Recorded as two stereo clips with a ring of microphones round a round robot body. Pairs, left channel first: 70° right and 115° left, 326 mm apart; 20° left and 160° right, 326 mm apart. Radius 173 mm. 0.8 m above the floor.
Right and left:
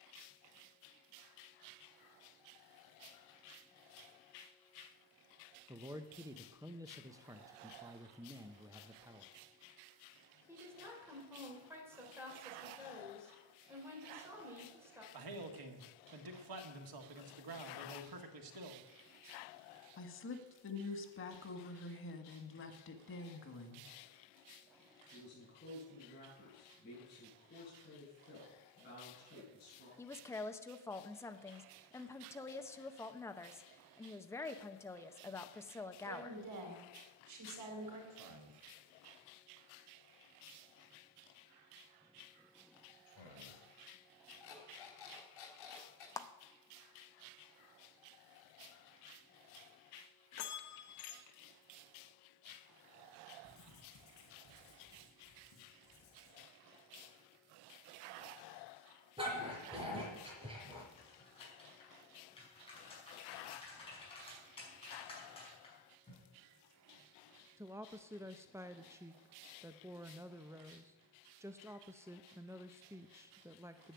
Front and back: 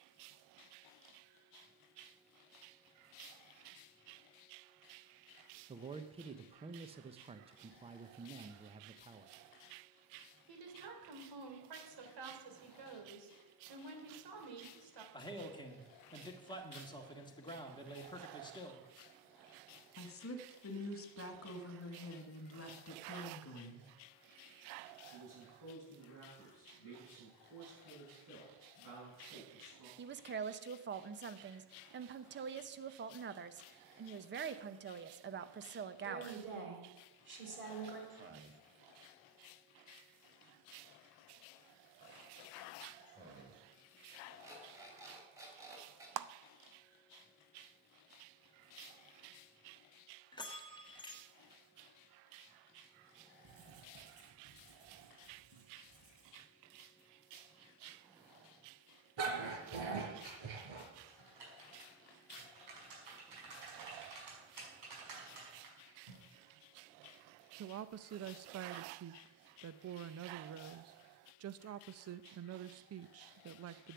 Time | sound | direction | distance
5.7 | a man speaking | 170° left | 0.8 m
10.5 | a woman speaking | 165° right | 3 m
15.1 | a man speaking | 100° left | 1.8 m
20.0 | a woman speaking | 20° right | 1.6 m
25.1 | a man speaking | 130° right | 7 m
30.0 | a woman speaking | 145° right | 0.9 m
36.0 | a woman speaking | 145° left | 4 m
38.1 | a man speaking | 145° left | 1.5 m
43.1 | a man speaking | 80° right | 5 m
44.4 | an alarm clock | 75° right | 3.5 m
46.2 | a clap | 145° right | 0.7 m
50.3 | a bell | 50° right | 1.3 m
53.4 | writing | 110° right | 3.5 m
59.2 | a dog barking | 175° right | 5 m
61.0 | typing on a keyboard | 140° right | 5.5 m
67.6 | a woman speaking | 170° right | 0.6 m